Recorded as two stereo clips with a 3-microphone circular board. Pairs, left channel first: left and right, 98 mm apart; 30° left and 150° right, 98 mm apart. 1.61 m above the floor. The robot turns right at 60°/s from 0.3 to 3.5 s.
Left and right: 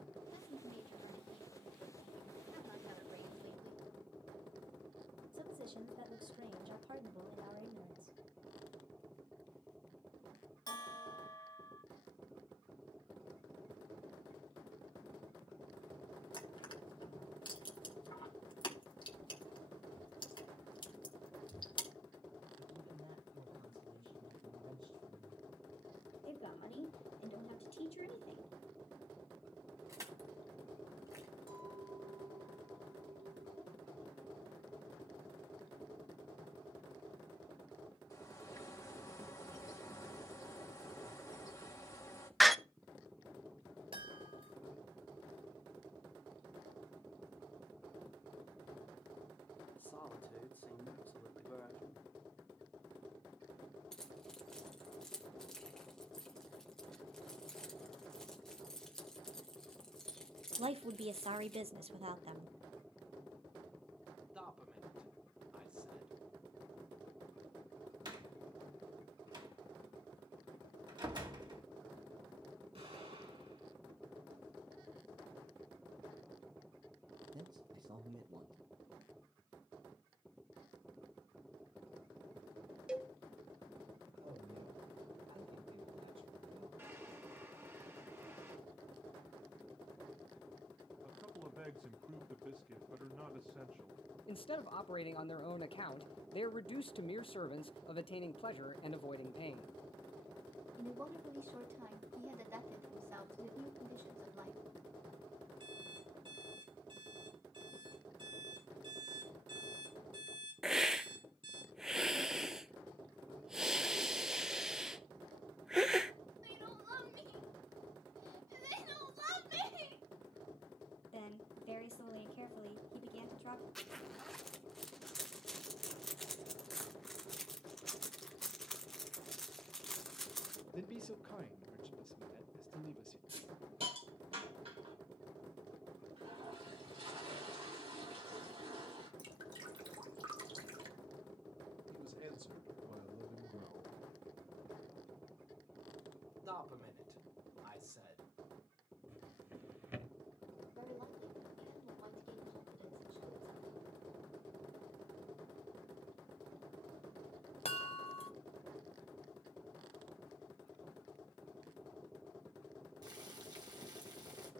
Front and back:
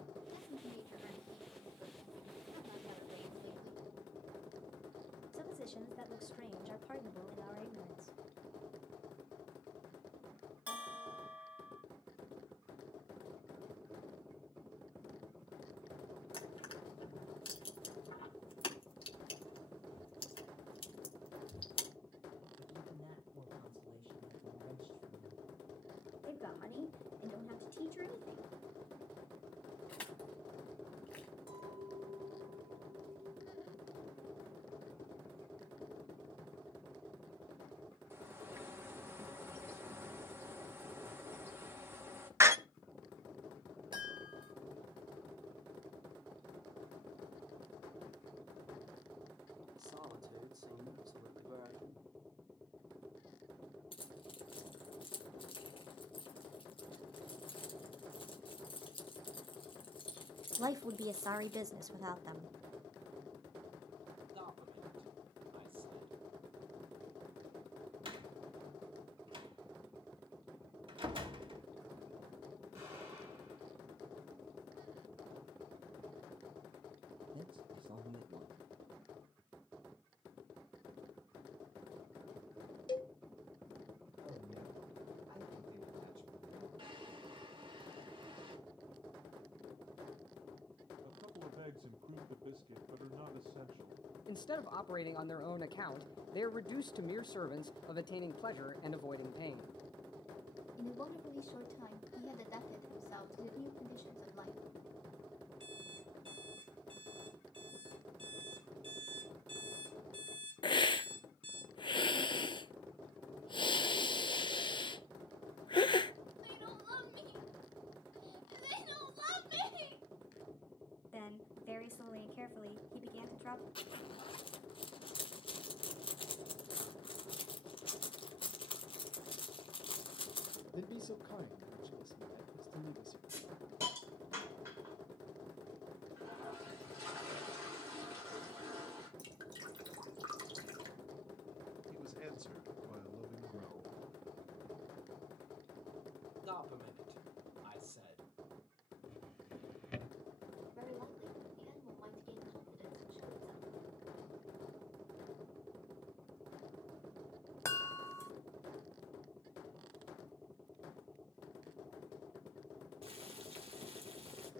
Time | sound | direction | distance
0.3 | a woman speaking | 60° left | 2.5 m
5.3 | a woman speaking | 55° right | 1.6 m
10.7 | a bell | 135° left | 2 m
16.3 | crushing | 55° left | 1.8 m
22.6 | a man speaking | 120° right | 4 m
26.2 | a woman speaking | 95° left | 2 m
29.9 | crushing | 45° right | 2.5 m
31.5 | a clink | 120° right | 3 m
38.1 | a bird | 145° left | 1.4 m
42.4 | a door slam | straight behind | 0.6 m
43.9 | a chime | 115° right | 6.5 m
49.7 | a man speaking | 165° left | 1.4 m
53.9 | keys jangling | 5° left | 1.5 m
60.6 | a woman speaking | 95° right | 0.6 m
64.3 | a man speaking | 170° right | 1.6 m
68.0 | a door slam | 125° right | 2.0 m
72.7 | an explosion | 90° right | 7 m
77.3 | a man speaking | 130° right | 0.8 m
82.9 | a cowbell | 10° right | 0.8 m
84.2 | a man speaking | 100° right | 9 m
86.8 | a drawer | 150° right | 1.5 m
91.0 | a man speaking | 165° right | 0.6 m
94.3 | a man speaking | 70° left | 0.6 m
100.8 | a woman speaking | 25° right | 2.5 m
105.6 | an alarm clock | 120° right | 4.5 m
110.6 | a hiss | 5° right | 0.6 m
116.4 | crying | 135° right | 1.3 m
121.1 | a woman speaking | 100° left | 2.0 m
123.8 | a zipper | 5° left | 0.9 m
130.7 | a man speaking | 10° left | 0.7 m
133.3 | a hiss | 90° right | 3 m
136.2 | a toilet flushing | 90° right | 6 m
139.2 | dripping | 115° right | 2.5 m
141.9 | a man speaking | 70° right | 1.7 m
146.4 | a man speaking | 145° right | 2.0 m
149.1 | a drawer | 45° right | 1.6 m
150.7 | a woman speaking | 75° right | 5.5 m
157.7 | a chime | 90° left | 0.9 m
163.0 | boiling | 140° right | 1.6 m